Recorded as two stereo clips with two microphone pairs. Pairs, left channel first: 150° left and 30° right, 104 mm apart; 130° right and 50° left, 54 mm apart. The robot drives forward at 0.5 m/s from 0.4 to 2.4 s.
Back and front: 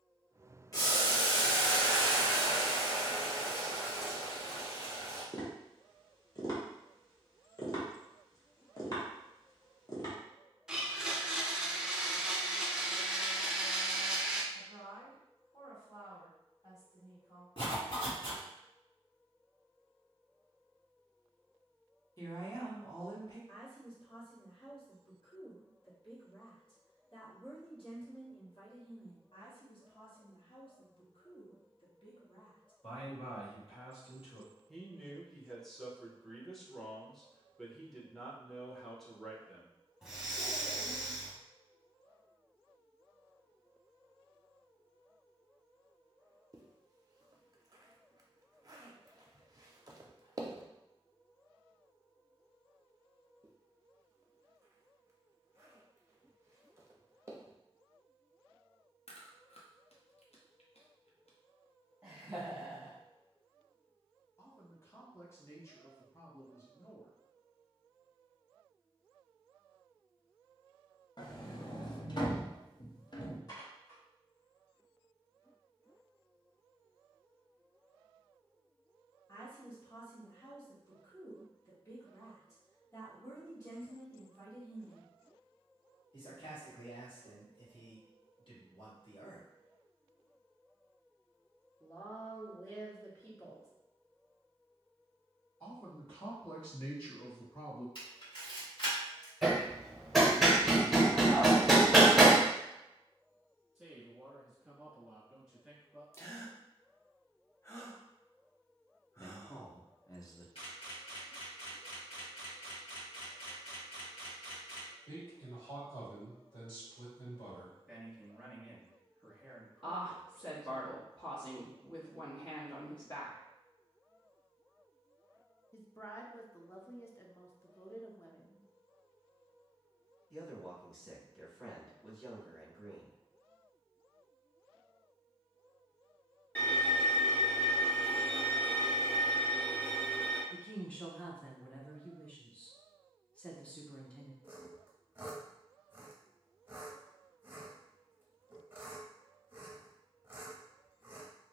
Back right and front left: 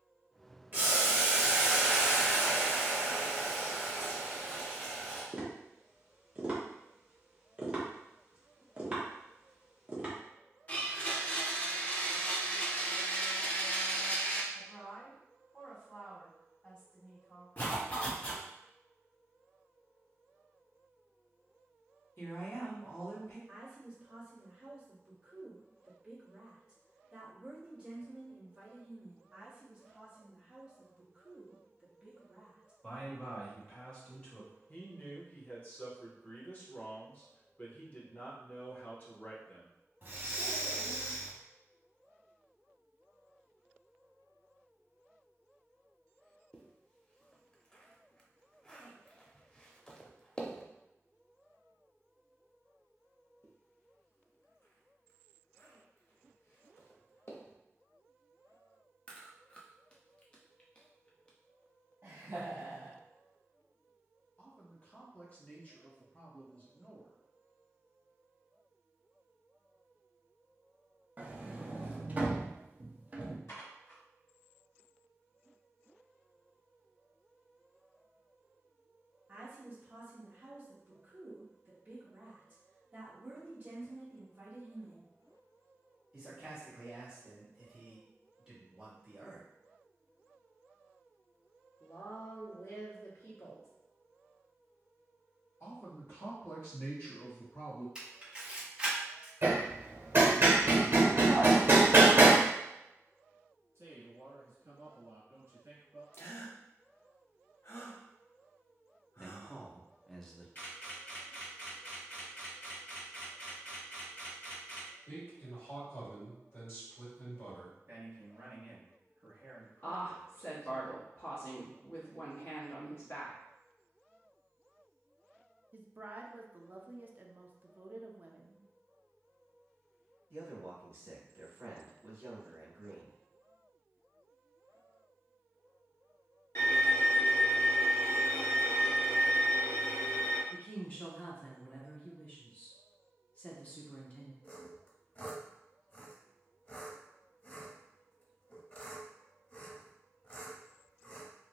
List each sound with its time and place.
0.7 s boiling: 100° left, 1.2 m; by 5.2 s 135° left, 1.6 m
5.3 s tapping: 110° left, 1.0 m
10.7 s a blender: 110° right, 0.5 m
14.5 s a woman speaking: 170° left, 1.6 m
17.6 s a zipper: 175° left, 1.6 m
22.2 s a woman speaking: 155° right, 1.4 m
23.5 s a woman speaking: 120° left, 1.6 m
29.3 s a woman speaking: 120° left, 1.1 m
32.8 s a man speaking: 155° left, 1.7 m
34.7 s a man speaking: 130° right, 0.8 m
40.0 s breathing: 50° left, 1.0 m
46.5 s a zipper: 65° right, 0.5 m
53.4 s a zipper: 95° right, 0.7 m
59.1 s chewing: 160° left, 0.6 m
62.0 s laughter: 35° left, 0.8 m
64.4 s a man speaking: 175° right, 0.7 m
71.2 s a sliding door: 110° left, 0.5 m
73.5 s dishes clattering: 155° right, 1.3 m
79.3 s a woman speaking: 100° left, 1.1 m
86.1 s a man speaking: 125° left, 1.8 m
91.8 s a woman speaking: 150° right, 1.2 m
95.6 s a man speaking: 155° right, 1.7 m
98.0 s a camera shutter: 125° left, 2.0 m
99.4 s hammering: 60° left, 0.8 m
103.8 s a man speaking: 55° left, 1.5 m
106.1 s a gasp: 155° right, 0.6 m
109.2 s a man speaking: 145° left, 0.7 m
110.5 s a camera shutter: 175° left, 1.4 m
115.1 s a man speaking: 170° right, 1.9 m
117.9 s a man speaking: 55° left, 1.2 m
119.8 s a woman speaking: 170° right, 1.3 m
125.7 s a woman speaking: 90° left, 0.5 m
130.3 s a man speaking: 60° left, 1.4 m
136.6 s a violin: 145° right, 1.0 m
140.5 s a woman speaking: 150° right, 0.7 m
144.4 s sawing: 95° right, 0.9 m